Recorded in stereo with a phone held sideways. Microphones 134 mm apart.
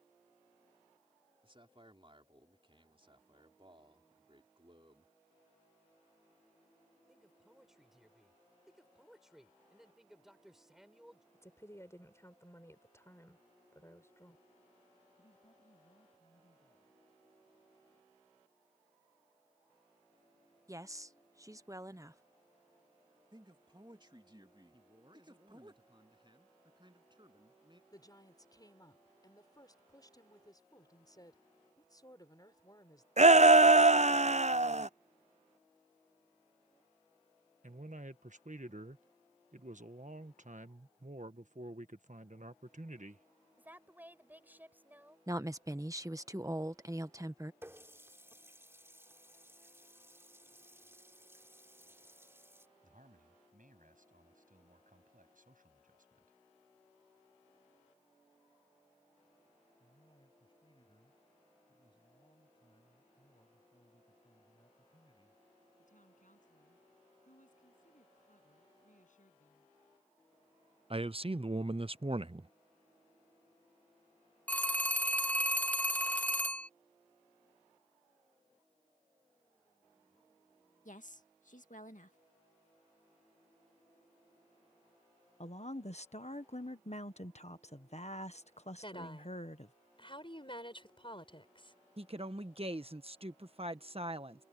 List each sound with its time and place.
1.4 s a man speaking: 40° right (ahead or behind)
7.1 s a man speaking: 5° right (ahead or behind)
11.3 s a woman speaking: 20° left (ahead or behind)
15.2 s a woman speaking: 50° left (ahead or behind)
20.7 s a woman speaking: 25° right (ahead or behind)
23.3 s a man speaking: 35° right (ahead or behind)
24.7 s a man speaking: 35° right (ahead or behind)
27.9 s a woman speaking: 30° left (ahead or behind)
33.2 s a shout: 60° right (ahead or behind)
37.6 s a man speaking: 70° right (ahead or behind)
43.6 s a woman speaking: 15° right (ahead or behind)
45.3 s a woman speaking: 25° right (ahead or behind)
47.6 s a running tap: 20° right (ahead or behind)
52.8 s a man speaking: 90° right
59.8 s a man speaking: 35° left (ahead or behind)
65.8 s a woman speaking: 70° left (ahead or behind)
70.9 s a man speaking: 45° right (ahead or behind)
74.5 s a phone ringing: 10° left (ahead or behind)
80.8 s a woman speaking: 70° left (ahead or behind)
85.4 s a woman speaking: 55° left (ahead or behind)
88.8 s a woman speaking: 40° left (ahead or behind)
92.0 s a woman speaking: 45° right (ahead or behind)